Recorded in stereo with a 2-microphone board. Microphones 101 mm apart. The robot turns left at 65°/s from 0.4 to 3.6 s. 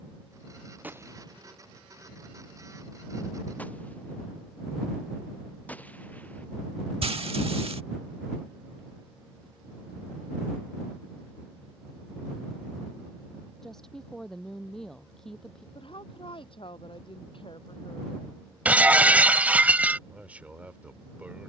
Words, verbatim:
Just before the noon meal, Keith appeared. But how can I tell that I didn't care for her? I shall have to burn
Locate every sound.
0.8 s a gunshot: 15° right (ahead or behind); by 6.5 s 15° left (ahead or behind)
7.0 s frying: 70° right (ahead or behind)
13.6 s a woman speaking: 5° left (ahead or behind)
15.8 s a woman speaking: 55° left (ahead or behind)
18.6 s breaking glass: 15° right (ahead or behind)
20.1 s a man speaking: 15° right (ahead or behind)